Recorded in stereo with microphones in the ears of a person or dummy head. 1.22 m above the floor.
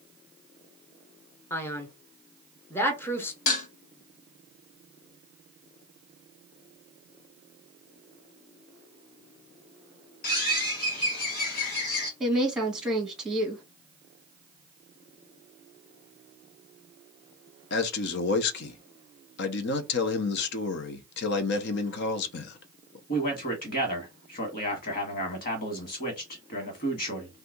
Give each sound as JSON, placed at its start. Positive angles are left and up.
{"t": 1.5, "sound": "a man speaking", "side_deg": 0, "distance_m": 0.7}
{"t": 3.5, "sound": "dishes clattering", "side_deg": 35, "distance_m": 1.1}
{"t": 10.2, "sound": "a bird", "side_deg": 55, "distance_m": 1.0}
{"t": 12.2, "sound": "a woman speaking", "side_deg": -10, "distance_m": 1.4}
{"t": 17.7, "sound": "a man speaking", "side_deg": 50, "distance_m": 0.7}
{"t": 23.1, "sound": "a man speaking", "side_deg": 55, "distance_m": 1.2}